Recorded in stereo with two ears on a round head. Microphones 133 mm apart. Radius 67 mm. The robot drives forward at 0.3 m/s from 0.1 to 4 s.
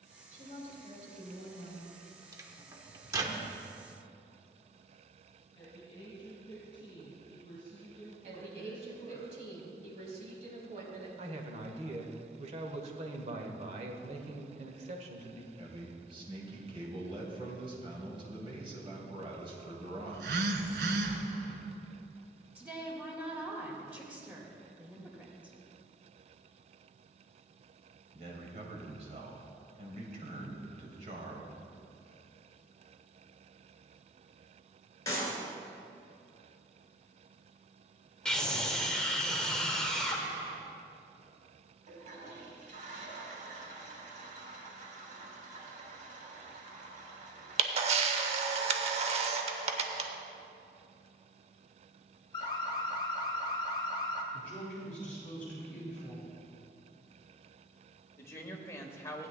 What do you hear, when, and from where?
0.3 s a woman speaking: 55° right (ahead or behind), 4 m; by 2.0 s 60° right (ahead or behind), 3.5 m
2.3 s a microwave: 25° right (ahead or behind), 0.9 m
5.5 s a woman speaking: 40° left (ahead or behind), 2.5 m
8.2 s a woman speaking: 50° right (ahead or behind), 3.5 m
11.2 s a man speaking: 50° right (ahead or behind), 1.3 m
15.6 s a man speaking: 40° right (ahead or behind), 3 m
20.1 s a phone buzzing: 80° right, 1.4 m
22.6 s a woman speaking: 10° right (ahead or behind), 1.8 m
28.1 s a man speaking: 55° right (ahead or behind), 2.5 m
35.1 s a clap: 25° left (ahead or behind), 3.5 m
38.2 s a scream: 5° left (ahead or behind), 1.5 m
41.9 s a toilet flushing: 55° right (ahead or behind), 3 m
47.6 s a camera shutter: 45° right (ahead or behind), 0.9 m
52.3 s an alarm: 30° left (ahead or behind), 1.3 m
54.3 s a woman speaking: 15° left (ahead or behind), 3 m
58.2 s a woman speaking: 20° left (ahead or behind), 1.4 m